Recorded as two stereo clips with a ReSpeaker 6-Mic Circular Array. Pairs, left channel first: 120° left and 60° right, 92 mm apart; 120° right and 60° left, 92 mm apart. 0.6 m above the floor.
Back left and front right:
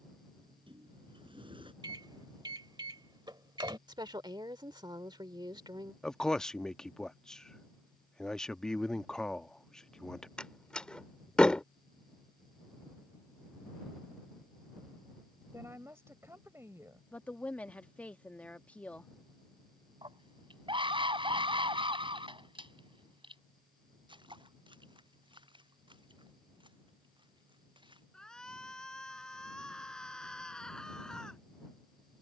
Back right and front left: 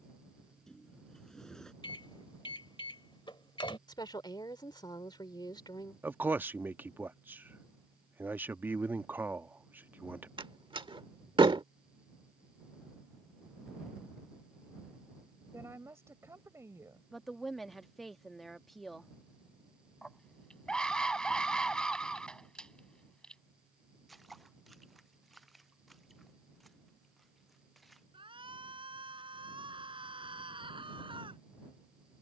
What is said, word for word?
Special airs and songs were used during... Of course you may keep watch, and I shall be within call, should you want to. Then I must accompany you. But the women had faith in their appeal.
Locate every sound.
0.4 s a sliding door: 35° right
1.8 s a microwave: 95° right
3.9 s a woman speaking: 90° right
6.0 s a man speaking: 55° left
10.4 s a door slam: 40° left
15.5 s a woman speaking: straight ahead
17.1 s a woman speaking: 160° left
20.0 s a scream: 40° right
24.1 s footsteps: 30° right
28.1 s a shout: 40° left